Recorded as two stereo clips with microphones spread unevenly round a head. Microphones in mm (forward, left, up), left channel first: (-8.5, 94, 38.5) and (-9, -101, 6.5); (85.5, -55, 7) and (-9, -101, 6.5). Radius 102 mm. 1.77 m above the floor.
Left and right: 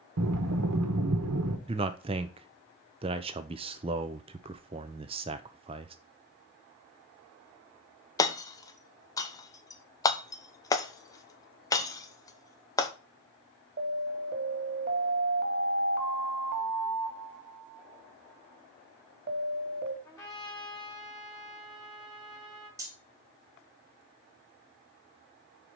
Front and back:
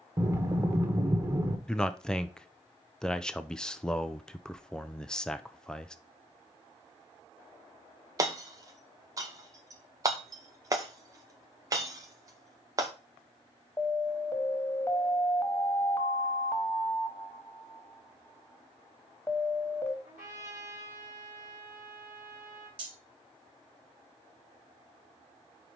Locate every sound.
0.2 s breathing: 95° right, 1.5 m
1.7 s a man speaking: 45° right, 0.6 m
8.2 s hammering: 150° left, 0.6 m
13.8 s an alarm: 40° right, 1.5 m
20.1 s a trumpet: 165° left, 4 m
22.8 s cutlery clinking: 170° right, 1.6 m